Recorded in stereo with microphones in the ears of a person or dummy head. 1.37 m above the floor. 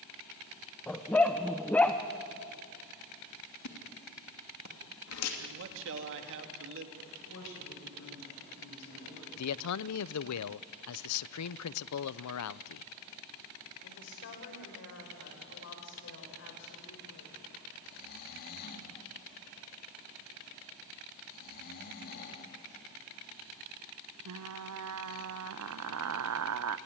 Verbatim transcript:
What shall I have to live for? The autonomy of the will as the supreme principle of morality. The discovering America to love still absolutely. Ah.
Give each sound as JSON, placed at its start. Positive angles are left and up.
{"t": 0.9, "sound": "a dog barking", "side_deg": 5, "distance_m": 0.8}
{"t": 3.6, "sound": "a splash", "side_deg": 80, "distance_m": 3.0}
{"t": 5.4, "sound": "a man speaking", "side_deg": -70, "distance_m": 2.5}
{"t": 7.1, "sound": "a woman speaking", "side_deg": 80, "distance_m": 9.0}
{"t": 9.4, "sound": "a man speaking", "side_deg": 80, "distance_m": 0.6}
{"t": 13.8, "sound": "a woman speaking", "side_deg": 65, "distance_m": 5.5}
{"t": 17.8, "sound": "snoring", "side_deg": 50, "distance_m": 3.0}
{"t": 24.2, "sound": "frying", "side_deg": -85, "distance_m": 0.7}